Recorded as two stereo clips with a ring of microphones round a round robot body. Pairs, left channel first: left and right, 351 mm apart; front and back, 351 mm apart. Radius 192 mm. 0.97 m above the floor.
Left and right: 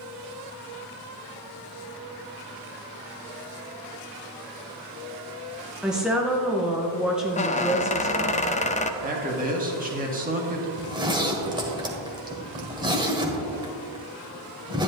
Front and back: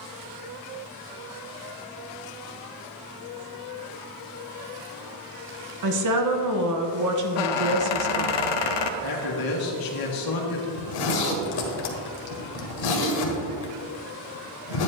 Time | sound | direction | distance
5.8 | a woman speaking | 175° right | 1.0 m
7.4 | a squeak | 20° left | 0.6 m
9.0 | a man speaking | 25° right | 1.9 m
10.8 | a zipper | 10° right | 1.4 m